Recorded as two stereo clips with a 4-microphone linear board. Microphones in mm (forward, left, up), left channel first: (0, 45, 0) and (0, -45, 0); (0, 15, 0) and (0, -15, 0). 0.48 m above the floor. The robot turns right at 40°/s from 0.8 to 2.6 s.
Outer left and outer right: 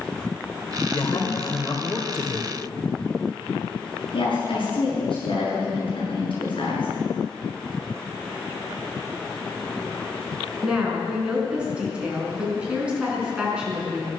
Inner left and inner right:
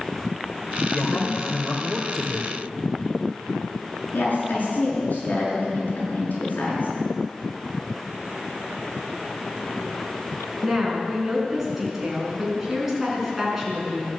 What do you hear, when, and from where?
0.9 s a man speaking: 125° left, 2 m; by 2.5 s 175° right, 2 m
4.1 s a woman speaking: 65° left (ahead or behind), 7 m
10.6 s a woman speaking: 10° right (ahead or behind), 5 m